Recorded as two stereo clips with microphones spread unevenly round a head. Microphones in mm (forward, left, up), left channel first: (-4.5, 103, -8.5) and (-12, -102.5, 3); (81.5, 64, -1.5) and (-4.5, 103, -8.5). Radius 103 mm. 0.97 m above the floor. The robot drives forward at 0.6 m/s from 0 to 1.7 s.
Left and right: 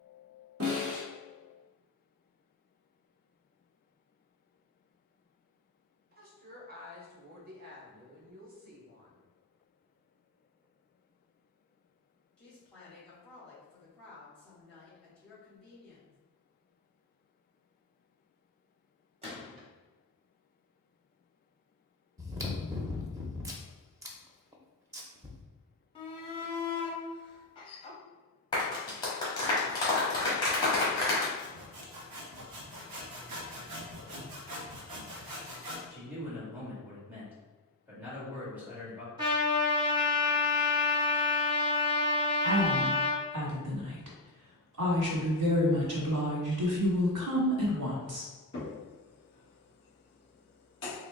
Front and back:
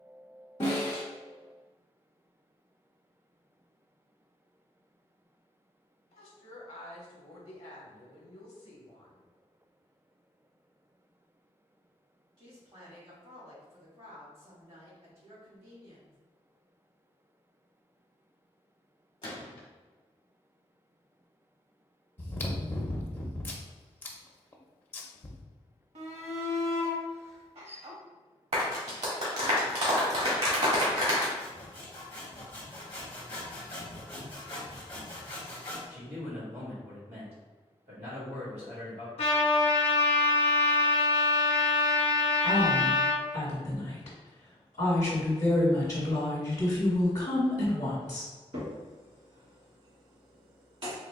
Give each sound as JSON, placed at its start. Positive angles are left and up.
{"t": 0.6, "sound": "a snare drum", "azimuth_deg": -65, "distance_m": 1.2}
{"t": 6.1, "sound": "a woman speaking", "azimuth_deg": -40, "distance_m": 0.9}
{"t": 12.4, "sound": "a woman speaking", "azimuth_deg": 170, "distance_m": 1.7}
{"t": 19.2, "sound": "a gunshot", "azimuth_deg": -35, "distance_m": 1.1}
{"t": 22.2, "sound": "chewing", "azimuth_deg": -40, "distance_m": 0.5}
{"t": 25.9, "sound": "a shout", "azimuth_deg": 155, "distance_m": 1.0}
{"t": 28.5, "sound": "a clap", "azimuth_deg": 160, "distance_m": 1.5}
{"t": 31.4, "sound": "sawing", "azimuth_deg": -95, "distance_m": 0.9}
{"t": 35.9, "sound": "a man speaking", "azimuth_deg": -175, "distance_m": 1.5}
{"t": 39.2, "sound": "a trumpet", "azimuth_deg": -20, "distance_m": 1.0}
{"t": 42.4, "sound": "a woman speaking", "azimuth_deg": -75, "distance_m": 1.4}
{"t": 48.5, "sound": "a crack", "azimuth_deg": 150, "distance_m": 1.9}